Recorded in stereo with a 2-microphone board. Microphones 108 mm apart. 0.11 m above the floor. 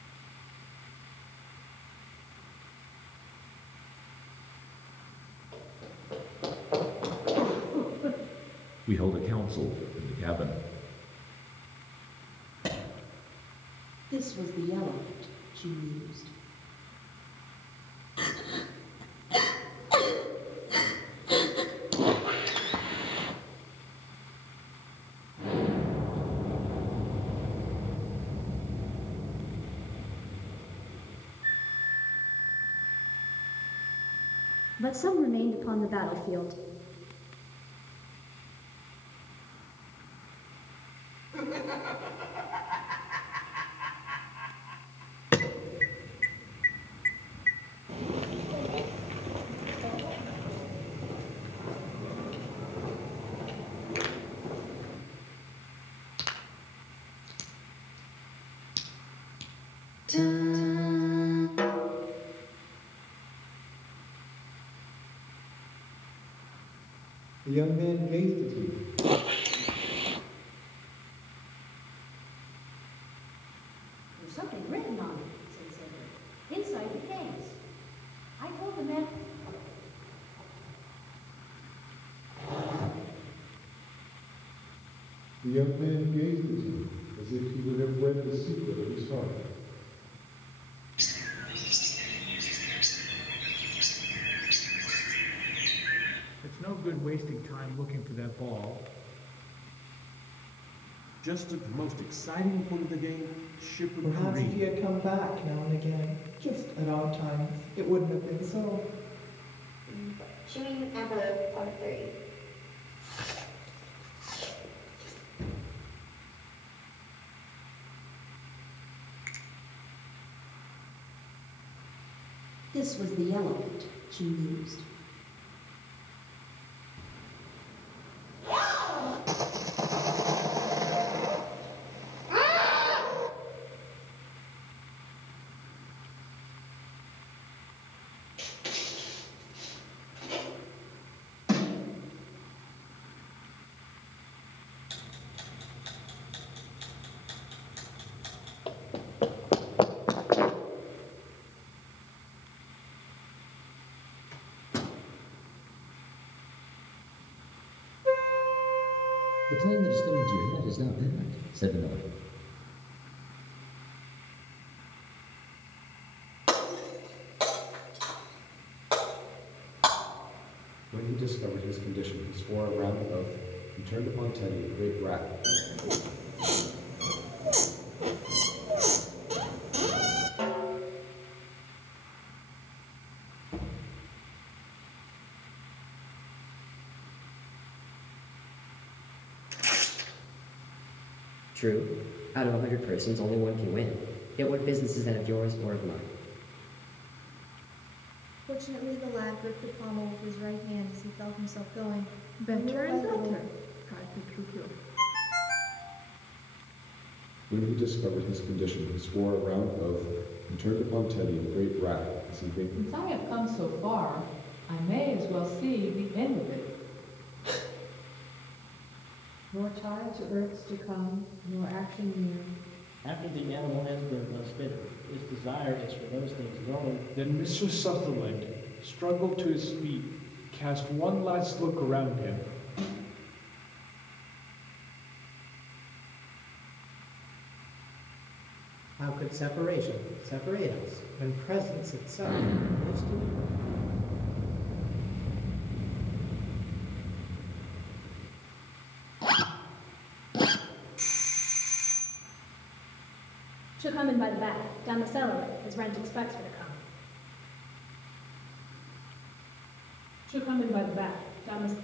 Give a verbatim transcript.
We held a council in the cabin. This was the elephant, she mused. But some remained upon the battlefield. The young man gazed at you. There's something written on it, said Cedric. Inside the case. I told the man... The young man gazed at you, as if he would have read the secret of his heart. It's no good wasting time looking for that ball. Just took the most exciting point of the game, Shipper Perhaps Kareem. If he had come back now and again, just at odd times, it wouldn't have been so. Chewing ever, part three. This was the elephant, she mused. The flame that is coming to your head is not that, said another. When he discovered his condition, he swore a rounding oath and turned upon Teddy in great wrath. True, out of a hundred persons, only one can win. Yet what business is that of yours or of mine? Fortunately, the lad gripped the pommel with his right hand as he felt himself going. Better and better, cried Petruchio. When he discovered his condition, he swore a round oath and turned upon Teddy in great wrath as he think. Since I have come so far, I may as well see the end of it. Nor tied to earth's to come, nor action near. After the animal has been thus bitten, his desire is for those things known. Then Mister Sutherland struggled to his feet, cast one last look around him. How could separation separate us when presence itself lives to it? She'll come in by the back, down the cellar way, as Wrench expects her to come. She'll come in by the back, down the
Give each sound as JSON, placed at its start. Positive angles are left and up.
{"t": 5.5, "sound": "running footsteps", "side_deg": -35, "distance_m": 3.5}
{"t": 7.3, "sound": "a giggle", "side_deg": -80, "distance_m": 4.0}
{"t": 8.9, "sound": "a man speaking", "side_deg": -10, "distance_m": 1.2}
{"t": 12.7, "sound": "a clap", "side_deg": -45, "distance_m": 4.5}
{"t": 14.1, "sound": "a woman speaking", "side_deg": -45, "distance_m": 3.0}
{"t": 18.2, "sound": "crying", "side_deg": 55, "distance_m": 1.1}
{"t": 21.9, "sound": "a squeak", "side_deg": -55, "distance_m": 1.0}
{"t": 25.4, "sound": "an explosion", "side_deg": -80, "distance_m": 5.0}
{"t": 31.4, "sound": "a flute", "side_deg": -45, "distance_m": 1.2}
{"t": 34.8, "sound": "a woman speaking", "side_deg": 25, "distance_m": 1.2}
{"t": 41.3, "sound": "laughter", "side_deg": -20, "distance_m": 4.0}
{"t": 45.3, "sound": "an alarm", "side_deg": 20, "distance_m": 0.8}
{"t": 47.9, "sound": "footsteps", "side_deg": -70, "distance_m": 0.7}
{"t": 54.0, "sound": "a pop", "side_deg": -75, "distance_m": 1.3}
{"t": 60.1, "sound": "singing", "side_deg": 15, "distance_m": 1.3}
{"t": 61.6, "sound": "a snare drum", "side_deg": 15, "distance_m": 1.0}
{"t": 67.5, "sound": "a man speaking", "side_deg": -30, "distance_m": 5.0}
{"t": 69.0, "sound": "a squeak", "side_deg": -60, "distance_m": 0.5}
{"t": 74.2, "sound": "a woman speaking", "side_deg": -35, "distance_m": 5.5}
{"t": 79.1, "sound": "a zipper", "side_deg": -25, "distance_m": 5.5}
{"t": 85.4, "sound": "a man speaking", "side_deg": -55, "distance_m": 4.0}
{"t": 91.0, "sound": "a bird", "side_deg": -20, "distance_m": 2.0}
{"t": 96.4, "sound": "a man speaking", "side_deg": 15, "distance_m": 1.3}
{"t": 101.2, "sound": "a man speaking", "side_deg": -30, "distance_m": 1.4}
{"t": 104.0, "sound": "a woman speaking", "side_deg": -65, "distance_m": 3.5}
{"t": 109.9, "sound": "chewing", "side_deg": -5, "distance_m": 2.5}
{"t": 115.4, "sound": "a cupboard door", "side_deg": -30, "distance_m": 3.0}
{"t": 119.3, "sound": "a finger snap", "side_deg": -20, "distance_m": 1.1}
{"t": 122.7, "sound": "a woman speaking", "side_deg": -40, "distance_m": 3.5}
{"t": 127.0, "sound": "a zipper", "side_deg": -15, "distance_m": 2.0}
{"t": 129.3, "sound": "sawing", "side_deg": -30, "distance_m": 0.6}
{"t": 132.3, "sound": "a scream", "side_deg": -55, "distance_m": 1.8}
{"t": 138.4, "sound": "writing", "side_deg": -65, "distance_m": 5.0}
{"t": 141.5, "sound": "a snare drum", "side_deg": -35, "distance_m": 4.5}
{"t": 144.9, "sound": "ticking", "side_deg": -70, "distance_m": 3.5}
{"t": 148.7, "sound": "running footsteps", "side_deg": 55, "distance_m": 0.8}
{"t": 154.3, "sound": "a microwave", "side_deg": 25, "distance_m": 1.4}
{"t": 158.1, "sound": "a flute", "side_deg": -70, "distance_m": 3.0}
{"t": 159.5, "sound": "a man speaking", "side_deg": -45, "distance_m": 1.5}
{"t": 166.5, "sound": "breaking glass", "side_deg": -60, "distance_m": 4.5}
{"t": 170.9, "sound": "a man speaking", "side_deg": -70, "distance_m": 3.0}
{"t": 175.4, "sound": "a squeak", "side_deg": -85, "distance_m": 0.6}
{"t": 180.4, "sound": "a snare drum", "side_deg": -75, "distance_m": 3.0}
{"t": 183.5, "sound": "a thud", "side_deg": -55, "distance_m": 4.5}
{"t": 189.5, "sound": "tearing paper", "side_deg": -25, "distance_m": 0.8}
{"t": 191.6, "sound": "a man speaking", "side_deg": 25, "distance_m": 1.7}
{"t": 198.5, "sound": "a woman speaking", "side_deg": -30, "distance_m": 1.5}
{"t": 202.4, "sound": "a woman speaking", "side_deg": 15, "distance_m": 1.1}
{"t": 205.0, "sound": "a ringtone", "side_deg": 35, "distance_m": 0.6}
{"t": 207.5, "sound": "a man speaking", "side_deg": -65, "distance_m": 3.5}
{"t": 212.8, "sound": "a woman speaking", "side_deg": -50, "distance_m": 4.0}
{"t": 217.4, "sound": "a gasp", "side_deg": -70, "distance_m": 2.5}
{"t": 219.5, "sound": "a woman speaking", "side_deg": -35, "distance_m": 3.5}
{"t": 223.0, "sound": "a man speaking", "side_deg": -50, "distance_m": 3.0}
{"t": 227.2, "sound": "a man speaking", "side_deg": -10, "distance_m": 2.5}
{"t": 232.8, "sound": "a snare drum", "side_deg": -60, "distance_m": 5.0}
{"t": 239.0, "sound": "a man speaking", "side_deg": -25, "distance_m": 1.9}
{"t": 242.2, "sound": "an explosion", "side_deg": -35, "distance_m": 1.1}
{"t": 249.2, "sound": "a zipper", "side_deg": 45, "distance_m": 0.6}
{"t": 251.0, "sound": "a doorbell", "side_deg": 5, "distance_m": 1.8}
{"t": 253.8, "sound": "a woman speaking", "side_deg": -25, "distance_m": 3.5}
{"t": 260.3, "sound": "a woman speaking", "side_deg": -70, "distance_m": 4.5}